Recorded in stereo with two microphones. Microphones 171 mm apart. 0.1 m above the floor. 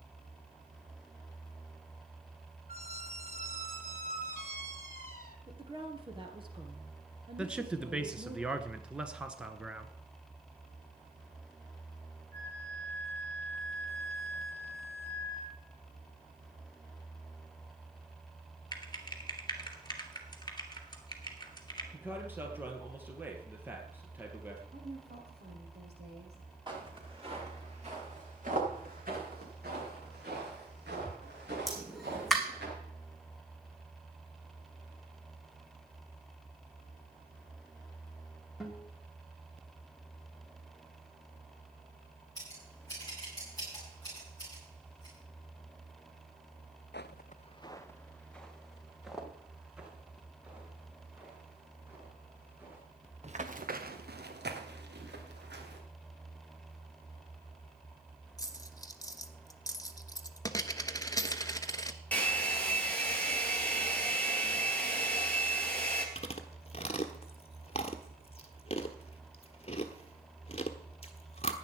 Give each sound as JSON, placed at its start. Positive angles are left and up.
{"t": 2.7, "sound": "a squeak", "side_deg": 50, "distance_m": 1.8}
{"t": 5.5, "sound": "a woman speaking", "side_deg": -30, "distance_m": 1.9}
{"t": 7.4, "sound": "a man speaking", "side_deg": -5, "distance_m": 1.1}
{"t": 12.3, "sound": "a flute", "side_deg": -85, "distance_m": 6.0}
{"t": 18.7, "sound": "typing on a keyboard", "side_deg": 25, "distance_m": 1.9}
{"t": 21.9, "sound": "a man speaking", "side_deg": -10, "distance_m": 2.5}
{"t": 24.7, "sound": "a woman speaking", "side_deg": -75, "distance_m": 4.0}
{"t": 26.7, "sound": "footsteps", "side_deg": -30, "distance_m": 5.5}
{"t": 31.7, "sound": "a pop", "side_deg": 0, "distance_m": 3.0}
{"t": 38.6, "sound": "a guitar", "side_deg": 0, "distance_m": 3.5}
{"t": 42.4, "sound": "scissors", "side_deg": 20, "distance_m": 9.0}
{"t": 46.9, "sound": "footsteps", "side_deg": 85, "distance_m": 0.6}
{"t": 53.2, "sound": "running footsteps", "side_deg": -40, "distance_m": 1.5}
{"t": 58.4, "sound": "a dropped coin", "side_deg": 20, "distance_m": 0.8}
{"t": 62.1, "sound": "a hair dryer", "side_deg": 10, "distance_m": 2.5}
{"t": 66.2, "sound": "chewing", "side_deg": 35, "distance_m": 1.1}